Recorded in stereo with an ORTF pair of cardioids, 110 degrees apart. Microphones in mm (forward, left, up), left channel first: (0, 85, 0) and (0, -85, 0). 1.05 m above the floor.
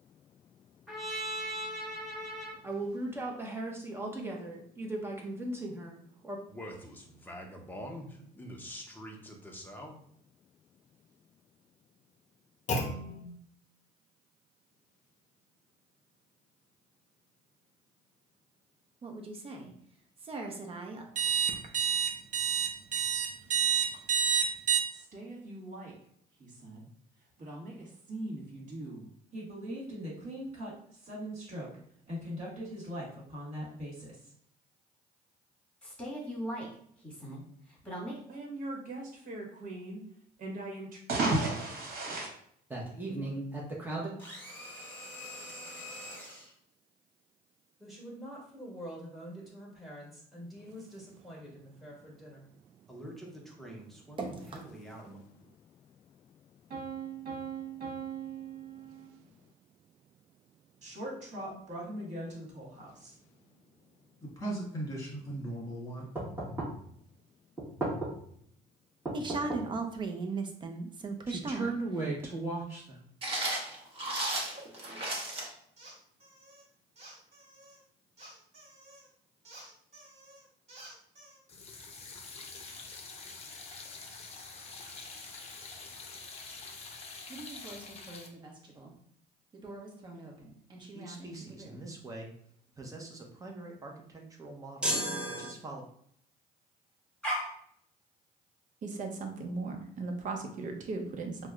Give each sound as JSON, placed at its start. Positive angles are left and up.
{"t": 0.9, "sound": "a trumpet", "azimuth_deg": 0, "distance_m": 1.5}
{"t": 2.6, "sound": "a woman speaking", "azimuth_deg": -15, "distance_m": 0.8}
{"t": 6.5, "sound": "a man speaking", "azimuth_deg": 10, "distance_m": 0.7}
{"t": 12.7, "sound": "a clunk", "azimuth_deg": 45, "distance_m": 0.6}
{"t": 19.0, "sound": "a woman speaking", "azimuth_deg": -35, "distance_m": 0.7}
{"t": 21.1, "sound": "an alarm clock", "azimuth_deg": -50, "distance_m": 0.7}
{"t": 24.9, "sound": "a woman speaking", "azimuth_deg": -50, "distance_m": 1.6}
{"t": 29.3, "sound": "a woman speaking", "azimuth_deg": -45, "distance_m": 1.8}
{"t": 35.8, "sound": "a woman speaking", "azimuth_deg": 10, "distance_m": 1.7}
{"t": 38.3, "sound": "a woman speaking", "azimuth_deg": -55, "distance_m": 1.2}
{"t": 41.1, "sound": "a splash", "azimuth_deg": -60, "distance_m": 1.2}
{"t": 42.7, "sound": "a man speaking", "azimuth_deg": -10, "distance_m": 0.9}
{"t": 44.2, "sound": "a blender", "azimuth_deg": 15, "distance_m": 1.7}
{"t": 47.8, "sound": "a woman speaking", "azimuth_deg": 0, "distance_m": 1.5}
{"t": 52.9, "sound": "a man speaking", "azimuth_deg": 5, "distance_m": 0.8}
{"t": 54.2, "sound": "dripping", "azimuth_deg": -30, "distance_m": 0.7}
{"t": 56.7, "sound": "a piano", "azimuth_deg": -65, "distance_m": 1.2}
{"t": 60.8, "sound": "a woman speaking", "azimuth_deg": -45, "distance_m": 1.7}
{"t": 64.2, "sound": "a man speaking", "azimuth_deg": 20, "distance_m": 1.5}
{"t": 66.2, "sound": "knocking", "azimuth_deg": -10, "distance_m": 1.3}
{"t": 69.1, "sound": "a woman speaking", "azimuth_deg": -25, "distance_m": 0.6}
{"t": 71.3, "sound": "a woman speaking", "azimuth_deg": -15, "distance_m": 1.3}
{"t": 73.2, "sound": "chewing", "azimuth_deg": -30, "distance_m": 1.3}
{"t": 75.8, "sound": "a squeak", "azimuth_deg": -40, "distance_m": 1.8}
{"t": 81.5, "sound": "a running tap", "azimuth_deg": 40, "distance_m": 0.6}
{"t": 87.3, "sound": "a woman speaking", "azimuth_deg": -25, "distance_m": 1.0}
{"t": 91.0, "sound": "a man speaking", "azimuth_deg": -20, "distance_m": 0.8}
{"t": 94.8, "sound": "a chime", "azimuth_deg": -5, "distance_m": 0.5}
{"t": 97.2, "sound": "a dog barking", "azimuth_deg": 5, "distance_m": 1.3}
{"t": 98.8, "sound": "a woman speaking", "azimuth_deg": -50, "distance_m": 0.7}